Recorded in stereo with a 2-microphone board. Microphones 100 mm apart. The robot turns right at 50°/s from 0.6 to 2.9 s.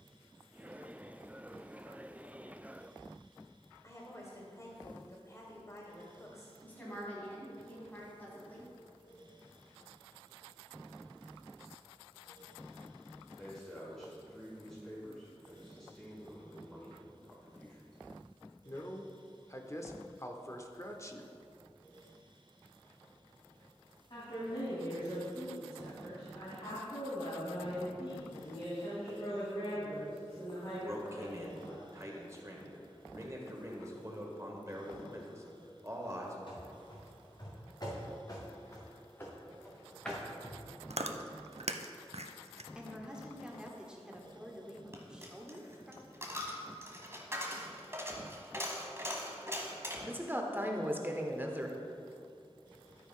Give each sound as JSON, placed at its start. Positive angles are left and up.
{"t": 3.8, "sound": "a woman speaking", "side_deg": 25, "distance_m": 2.0}
{"t": 6.6, "sound": "a woman speaking", "side_deg": 15, "distance_m": 3.0}
{"t": 13.4, "sound": "a man speaking", "side_deg": 5, "distance_m": 4.0}
{"t": 18.6, "sound": "a man speaking", "side_deg": 25, "distance_m": 0.8}
{"t": 24.1, "sound": "a woman speaking", "side_deg": 45, "distance_m": 3.0}
{"t": 30.8, "sound": "a man speaking", "side_deg": -30, "distance_m": 1.7}
{"t": 36.5, "sound": "running footsteps", "side_deg": 45, "distance_m": 3.5}
{"t": 40.9, "sound": "chewing", "side_deg": -75, "distance_m": 0.5}
{"t": 42.8, "sound": "a woman speaking", "side_deg": -10, "distance_m": 1.3}
{"t": 44.9, "sound": "a dropped coin", "side_deg": -25, "distance_m": 1.4}
{"t": 50.1, "sound": "a woman speaking", "side_deg": -20, "distance_m": 1.0}